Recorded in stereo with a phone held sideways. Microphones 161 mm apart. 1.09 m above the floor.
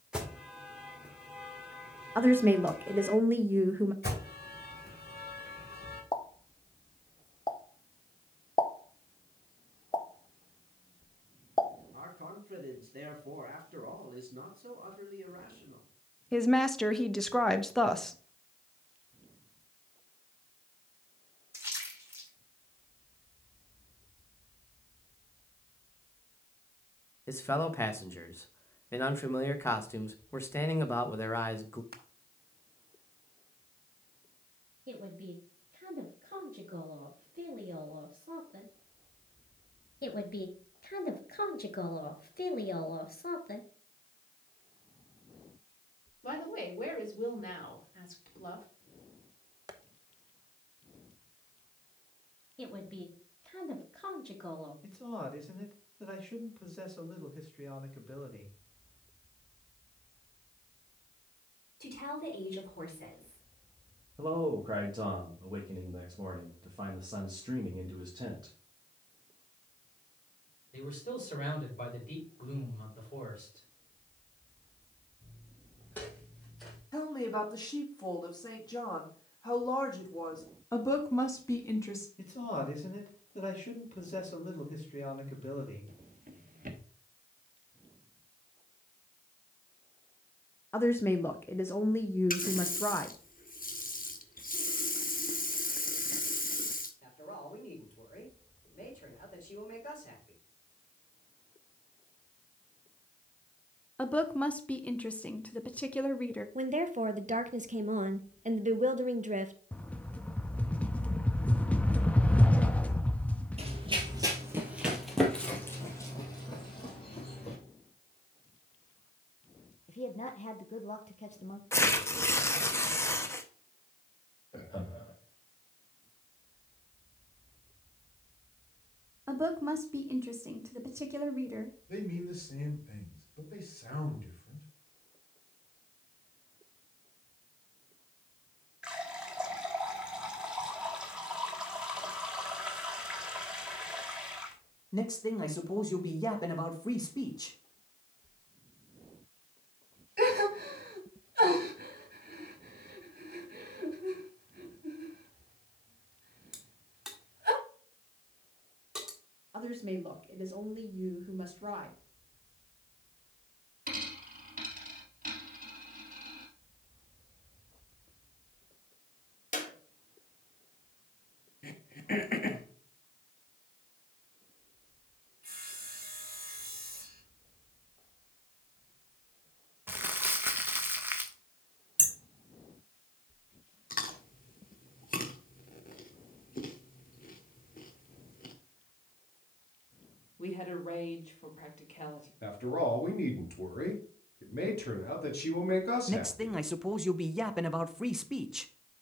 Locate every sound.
0.1 s an alarm: 5° right (ahead or behind), 2 m
2.1 s a woman speaking: 10° right (ahead or behind), 0.9 m
4.0 s an alarm: 65° left (ahead or behind), 5 m
6.1 s a pop: 25° left (ahead or behind), 0.7 m
11.9 s a man speaking: 60° right (ahead or behind), 2.5 m
16.3 s a woman speaking: centre (ahead or behind), 0.8 m
21.5 s a splash: 15° right (ahead or behind), 3 m
27.3 s a man speaking: 15° left (ahead or behind), 1.0 m
31.9 s crushing: 65° right (ahead or behind), 1.0 m
34.9 s a woman speaking: 55° right (ahead or behind), 1.7 m
40.0 s a woman speaking: 65° left (ahead or behind), 1.4 m
46.2 s a woman speaking: 55° left (ahead or behind), 3.5 m
49.7 s tapping: 20° right (ahead or behind), 0.8 m
52.6 s a woman speaking: 5° left (ahead or behind), 1.7 m
54.8 s a man speaking: centre (ahead or behind), 2.5 m
61.8 s a woman speaking: 65° left (ahead or behind), 4 m
64.2 s a man speaking: 25° right (ahead or behind), 1.5 m
70.7 s a man speaking: 50° left (ahead or behind), 4 m
75.2 s footsteps: 15° left (ahead or behind), 4 m; by 76.8 s 5° right (ahead or behind), 2.5 m
76.9 s a woman speaking: 25° left (ahead or behind), 2.5 m
80.7 s a woman speaking: 15° left (ahead or behind), 1.7 m
82.2 s a man speaking: 45° left (ahead or behind), 3 m
85.9 s a drawer: 55° right (ahead or behind), 1.2 m
90.7 s a woman speaking: 15° left (ahead or behind), 0.7 m
92.3 s a running tap: 55° left (ahead or behind), 1.0 m
97.0 s a man speaking: 50° left (ahead or behind), 3.5 m
104.0 s a woman speaking: 5° left (ahead or behind), 0.9 m
106.5 s a woman speaking: 45° right (ahead or behind), 0.9 m
109.7 s a rattle: 5° left (ahead or behind), 0.7 m
113.6 s running footsteps: 35° right (ahead or behind), 2.0 m; by 117.6 s 35° left (ahead or behind), 3.5 m
119.9 s a woman speaking: 45° left (ahead or behind), 0.9 m
121.7 s tearing paper: 15° left (ahead or behind), 0.9 m
124.5 s laughter: 30° left (ahead or behind), 2 m
129.3 s a woman speaking: 15° right (ahead or behind), 1.2 m
131.9 s a man speaking: 65° left (ahead or behind), 3 m
138.8 s a running tap: 5° right (ahead or behind), 1.5 m
144.9 s a man speaking: 20° left (ahead or behind), 1.7 m
150.2 s a gasp: 65° right (ahead or behind), 1.9 m
156.5 s a crack: centre (ahead or behind), 1.7 m
159.5 s a woman speaking: 35° right (ahead or behind), 1.9 m
163.9 s a dropped coin: 55° right (ahead or behind), 3 m
169.5 s a clap: 45° left (ahead or behind), 1.5 m
171.6 s throat clearing: 60° left (ahead or behind), 1.1 m
175.4 s sawing: 60° right (ahead or behind), 1.5 m
179.9 s crumpling: 10° right (ahead or behind), 0.9 m
182.0 s hammering: 45° right (ahead or behind), 1.3 m
183.9 s chewing: 55° left (ahead or behind), 1.1 m
190.4 s a woman speaking: 40° left (ahead or behind), 1.8 m
192.4 s a man speaking: 70° left (ahead or behind), 2.5 m
196.1 s a man speaking: 5° right (ahead or behind), 0.7 m